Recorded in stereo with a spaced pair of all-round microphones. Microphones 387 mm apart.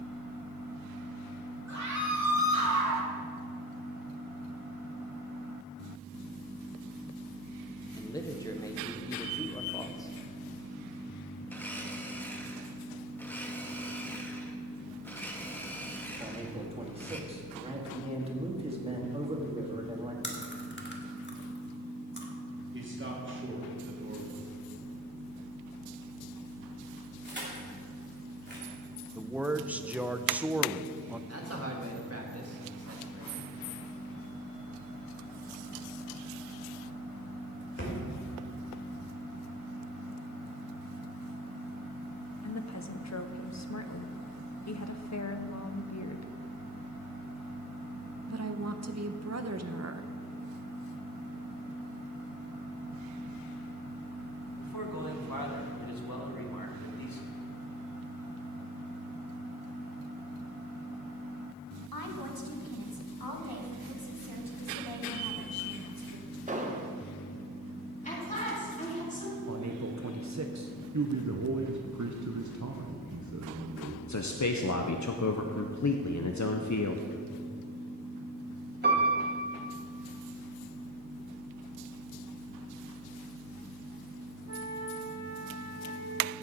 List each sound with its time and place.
1.7 s a scream: 45° right (ahead or behind), 2.5 m; by 3.1 s 75° right (ahead or behind), 2.5 m
8.0 s a man speaking: 10° left (ahead or behind), 0.8 m
11.5 s a blender: 5° left (ahead or behind), 1.0 m
16.2 s a man speaking: 15° right (ahead or behind), 1.8 m
20.2 s chewing: 30° left (ahead or behind), 1.3 m
22.7 s a man speaking: 30° right (ahead or behind), 1.9 m
27.2 s crushing: 25° right (ahead or behind), 3 m
29.1 s a man speaking: 5° right (ahead or behind), 0.5 m
31.3 s a man speaking: 40° right (ahead or behind), 1.5 m
37.8 s a thud: 35° left (ahead or behind), 2.5 m
42.4 s a woman speaking: 45° left (ahead or behind), 0.6 m
48.3 s a woman speaking: 40° right (ahead or behind), 0.6 m
54.6 s a man speaking: 65° left (ahead or behind), 1.5 m
61.9 s a woman speaking: 65° left (ahead or behind), 1.5 m
66.5 s an explosion: 20° right (ahead or behind), 0.8 m
68.0 s a man speaking: 20° left (ahead or behind), 3 m
69.5 s a man speaking: 45° right (ahead or behind), 0.6 m
70.9 s a man speaking: 50° right (ahead or behind), 0.8 m
74.1 s a man speaking: 50° left (ahead or behind), 0.6 m
78.8 s a piano: 25° right (ahead or behind), 1.7 m
84.5 s a flute: 40° right (ahead or behind), 0.8 m